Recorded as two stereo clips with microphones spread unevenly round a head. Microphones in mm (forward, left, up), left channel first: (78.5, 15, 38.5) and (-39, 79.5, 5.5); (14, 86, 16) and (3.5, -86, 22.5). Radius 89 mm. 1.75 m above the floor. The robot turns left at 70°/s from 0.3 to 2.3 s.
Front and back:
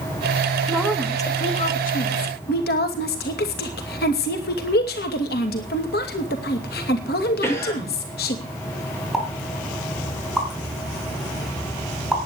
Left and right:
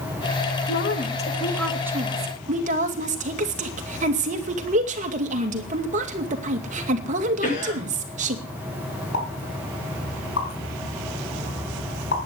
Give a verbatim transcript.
Lorna, if we have a chance, we dolls must take a stick and see if we can reach Raggedy Andy from the bottom of the pipe and pull him down to us. She...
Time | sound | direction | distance
0.7 | a woman speaking | 70° left | 2.5 m
7.4 | a cough | 40° left | 8 m
9.1 | a pop | 55° left | 5.5 m